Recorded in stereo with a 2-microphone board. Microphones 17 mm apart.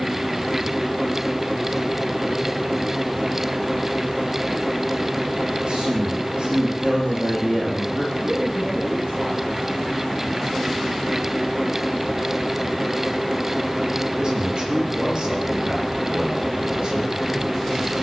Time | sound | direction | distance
5.7 | a man speaking | 75° right (ahead or behind) | 10 m
8.2 | a woman speaking | 70° right (ahead or behind) | 7 m
14.2 | a man speaking | 60° right (ahead or behind) | 4.5 m